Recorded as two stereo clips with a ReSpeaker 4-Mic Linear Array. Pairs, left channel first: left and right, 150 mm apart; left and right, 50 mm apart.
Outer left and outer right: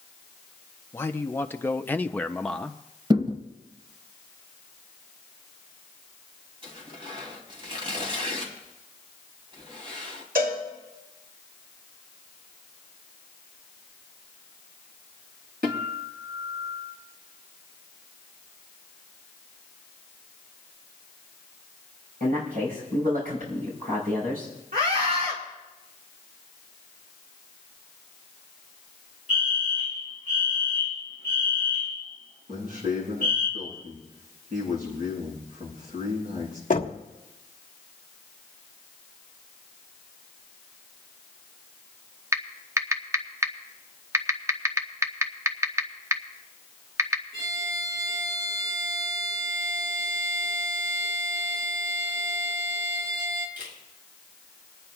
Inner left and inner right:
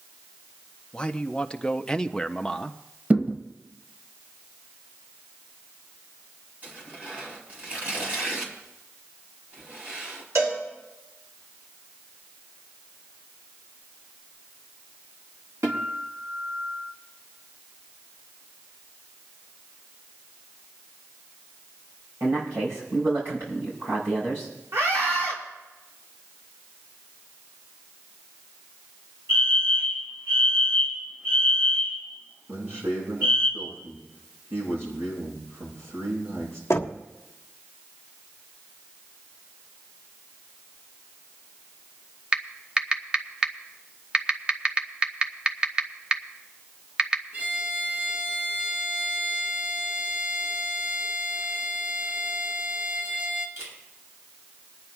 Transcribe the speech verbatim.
Why do you want to go anywhere, Mama? In that case, we will accompany you, cried the others. Unshaven and filthy, he was reeling from three nights.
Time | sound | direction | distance
0.9 | a man speaking | 15° left (ahead or behind) | 0.9 m
3.1 | a thud | 30° right (ahead or behind) | 1.3 m
6.6 | tearing paper | 35° right (ahead or behind) | 2.5 m
10.3 | a cowbell | 65° right (ahead or behind) | 8 m
15.6 | a guitar | 85° right | 3 m
22.2 | a man speaking | 65° right (ahead or behind) | 5 m
24.7 | a scream | 65° right (ahead or behind) | 1.9 m
29.3 | a fire alarm | 55° right (ahead or behind) | 3.5 m
32.5 | a man speaking | 60° right (ahead or behind) | 8.5 m
36.7 | knocking | 60° left (ahead or behind) | 1.2 m
42.3 | typing on a keyboard | 20° right (ahead or behind) | 0.8 m
47.3 | a violin | 40° right (ahead or behind) | 3 m
53.6 | a camera shutter | 75° right (ahead or behind) | 8 m